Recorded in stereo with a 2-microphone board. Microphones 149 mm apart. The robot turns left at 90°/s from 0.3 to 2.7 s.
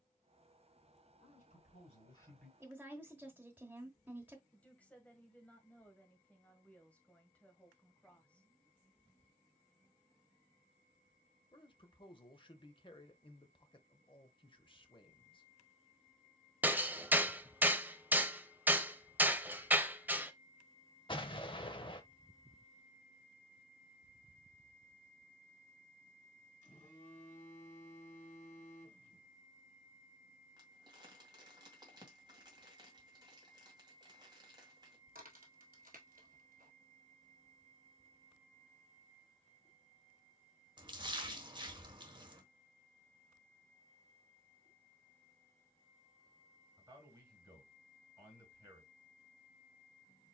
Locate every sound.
1.2 s a man speaking: 120° left, 3.5 m; by 2.5 s straight ahead, 3.5 m
2.6 s a woman speaking: 15° right (ahead or behind), 1.0 m; by 4.4 s 10° right (ahead or behind), 1.0 m
4.5 s a woman speaking: 10° left (ahead or behind), 1.6 m
11.5 s a man speaking: 35° left (ahead or behind), 1.0 m
16.6 s hammering: 10° right (ahead or behind), 0.6 m
21.1 s an explosion: 35° left (ahead or behind), 0.8 m
26.6 s a phone buzzing: 55° left (ahead or behind), 2.5 m
30.6 s crumpling: 30° right (ahead or behind), 2.5 m
35.1 s a crack: 75° right (ahead or behind), 1.7 m
40.8 s a splash: 35° right (ahead or behind), 1.3 m
46.8 s a man speaking: 20° right (ahead or behind), 3.5 m